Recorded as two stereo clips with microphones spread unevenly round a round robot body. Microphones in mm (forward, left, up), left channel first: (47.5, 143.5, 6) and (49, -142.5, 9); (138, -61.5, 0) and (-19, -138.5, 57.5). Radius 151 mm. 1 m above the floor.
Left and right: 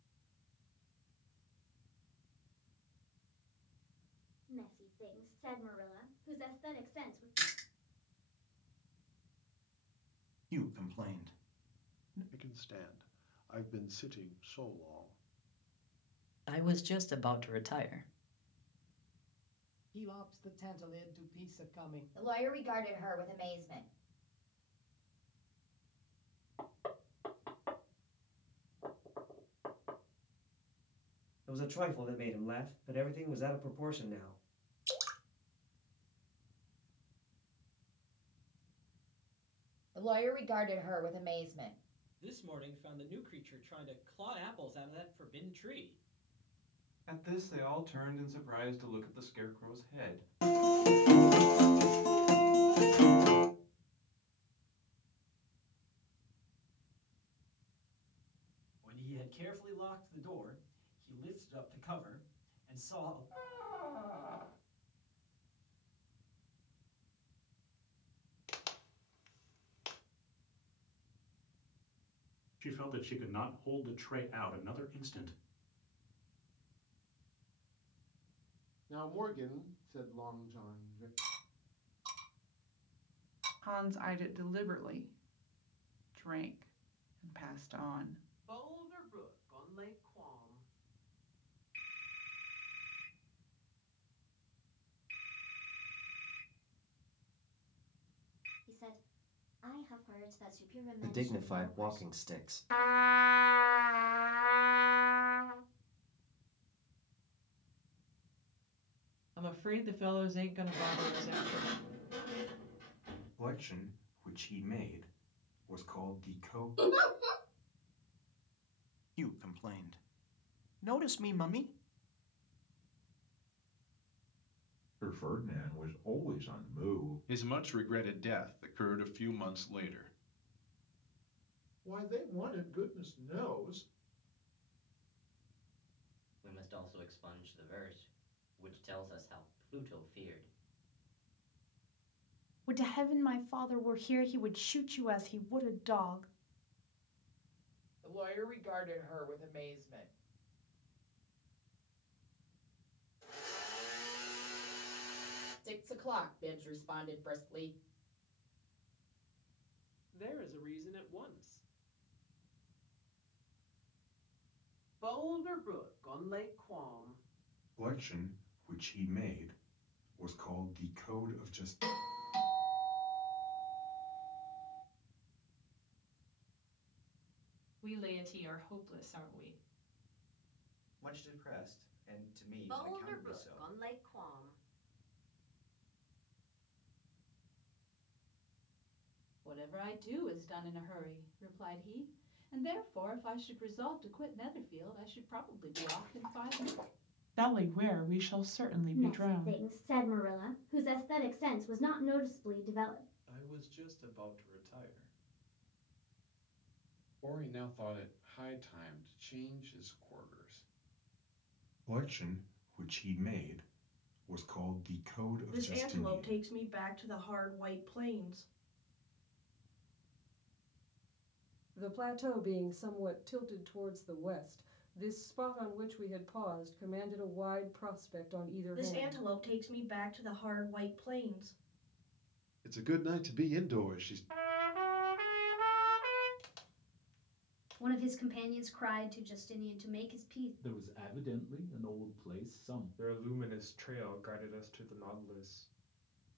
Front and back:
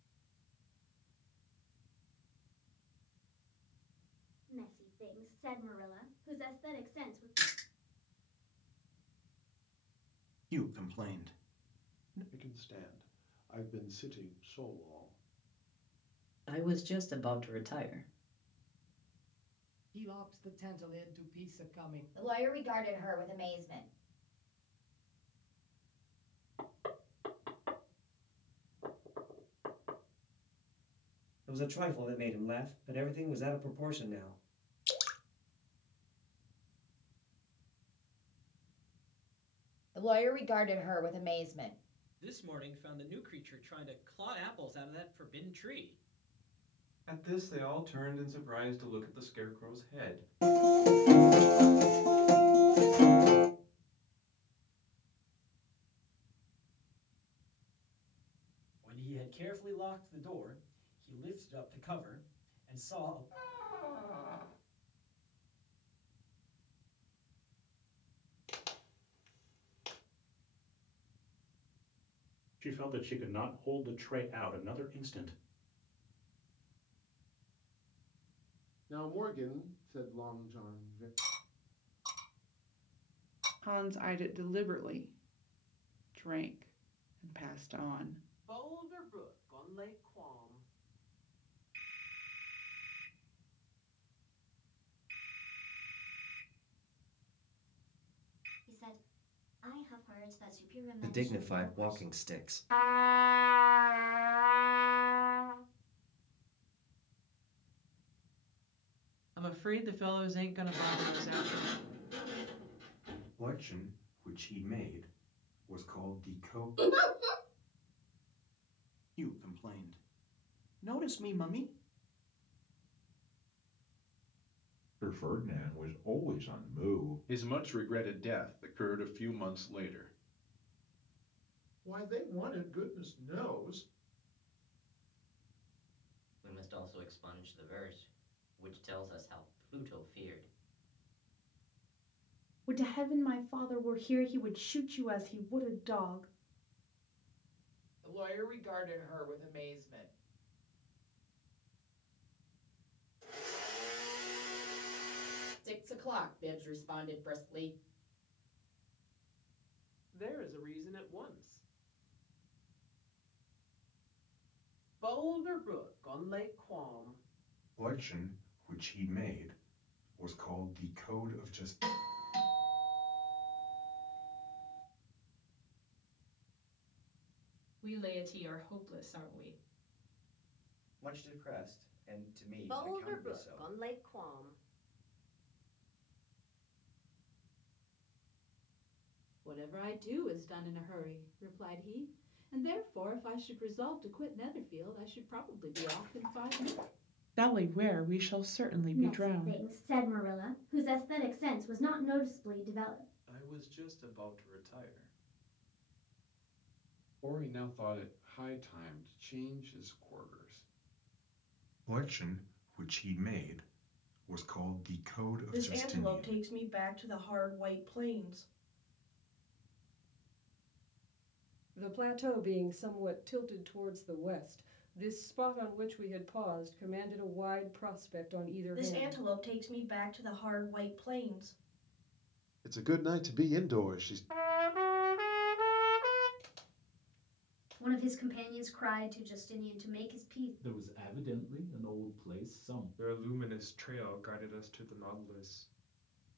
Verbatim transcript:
Messy things, said Marilla, whose aesthetic sense was. You complained. I can stand. I've been sitting so long. I was just about to retire. He lops the tantalid to Pisa coming. The lawyer regarded her with amazement. It was a trifle that made him laugh, but everything was out of proportion now. The lawyer regarded her with amazement. This morning found the new creature trying to claw apples out of that forbidden tree. At this, they all turned in surprise to look at the Scarecrow's head. When he had carefully locked the door, he lifted up the cover and saw a... She felt that she could not hold the tray out another instant. Now, Morgan, said Long John. Hans eyed it deliberately, drank, and passed on. Boulder Brook on Lake Quam. He said, I have heard that superior men... The dignified walking sticks. I'm afraid the fellows ain't gonna bother us after. The collection, which he made, was called the Co... You complained. Notice me, Mummy. Sir Ferdinand was always on the move. His much-regretted death occurred a few months later. Why, they wanted goodness knows. We must also expunge the verse, which tells us how Pluto feared. Would to heaven my father were here, he would shoot you as he would a dog. The lawyer regarded her with amazement. Six o'clock, Bibbs responded briskly. There is a reason at once. Boulder Brook on Lake Quam. The collection, which he made, was called the Code of Justice. We laity are hopeless, aren't we? Much depressed, and to me, Boulder Brook so. on Lake Quam. Whatever I do is done in a hurry, replied he, and therefore if I should resolve to quit Netherfield, I should probably be off in five minutes. Valley where we shall certainly be Messy drowned. Things, said Marilla, whose aesthetic sense was not noticeably developed. I was just about to retire. Ori now thought it high time to change his quarters. The collection, which he made, was called the Code of Justinian. This antelope takes me back to the hard white plains. The plateau being somewhat tilted towards the west, this spot on which we had paused commanded a wide prospect on either hand. This antelope takes me back to the hard white plains. It's a good night to be indoors, she's... One of his companions cried to Justinian to make his peace. There was evidently an old place some. Their luminous trail guided us to the Nautilus.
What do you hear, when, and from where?
4.5 s a woman speaking: 170° left, 3 m; by 7.3 s 150° left, 1.7 m
7.4 s chewing: 160° right, 1.8 m
10.5 s a man speaking: 145° right, 0.8 m
12.3 s a man speaking: 65° left, 0.6 m
16.5 s a man speaking: 110° left, 0.6 m
19.9 s a man speaking: 160° left, 0.8 m
22.1 s a woman speaking: 160° right, 1.7 m
26.6 s knocking: 175° left, 1.1 m
31.5 s a man speaking: 175° left, 1.0 m
34.9 s dripping: 10° right, 0.5 m
40.0 s a woman speaking: 15° right, 0.7 m
42.2 s a man speaking: 150° right, 0.6 m
47.1 s a man speaking: 150° right, 1.5 m
50.4 s a guitar: 140° left, 0.7 m
58.8 s a man speaking: 155° left, 3 m
63.3 s a squeak: 10° left, 0.8 m
68.5 s a crack: 70° left, 0.8 m
72.6 s a man speaking: 145° left, 2 m
78.9 s a man speaking: 165° left, 1.5 m
81.2 s cutlery clinking: 85° right, 0.8 m
83.6 s a woman speaking: 100° right, 0.8 m
88.5 s a woman speaking: 175° right, 2.5 m
91.7 s a phone ringing: 175° left, 2.5 m
98.7 s a woman speaking: 175° right, 1.6 m
101.0 s a man speaking: 155° right, 0.5 m
102.7 s a trumpet: 65° left, 0.5 m
109.4 s a woman speaking: 150° right, 0.7 m
110.7 s a sliding door: 175° right, 2.5 m
113.4 s a man speaking: 120° left, 0.9 m
116.8 s a giggle: 165° right, 2.0 m
119.2 s a man speaking: 80° left, 0.6 m
125.0 s a man speaking: 170° left, 1.3 m
127.3 s a man speaking: 100° left, 0.8 m
131.8 s a man speaking: 160° right, 1.5 m
136.4 s a man speaking: 160° right, 1.5 m
142.7 s a woman speaking: 115° left, 0.7 m
148.0 s a woman speaking: 175° right, 2 m
153.2 s a blender: 170° left, 1.5 m
155.6 s a woman speaking: 175° left, 2.5 m
160.1 s a woman speaking: 55° left, 0.8 m
165.0 s a woman speaking: 170° left, 2.5 m
167.8 s a man speaking: straight behind, 2 m
171.8 s a doorbell: 135° left, 1.9 m
177.8 s a woman speaking: 155° left, 1.9 m
181.0 s a man speaking: 145° left, 1.5 m
182.7 s a woman speaking: 100° right, 1.2 m
189.4 s a woman speaking: 170° left, 1.6 m
195.8 s footsteps: 160° left, 1.8 m; by 196.9 s 140° right, 1.6 m
197.4 s a woman speaking: 110° right, 0.7 m
198.9 s a woman speaking: 155° left, 1.1 m
203.3 s a man speaking: 160° right, 1.9 m
207.2 s a man speaking: 145° left, 2.5 m
211.9 s a man speaking: 155° right, 0.6 m
215.5 s a woman speaking: straight behind, 2.5 m
221.8 s a woman speaking: 150° right, 0.6 m
228.8 s a woman speaking: 160° right, 1.7 m
232.7 s a man speaking: 70° right, 0.6 m
234.3 s a trumpet: 95° right, 1.0 m
236.4 s a crack: 135° left, 1.1 m
237.8 s a woman speaking: straight behind, 1.8 m
240.6 s a man speaking: straight behind, 0.6 m
243.0 s a man speaking: 170° right, 0.9 m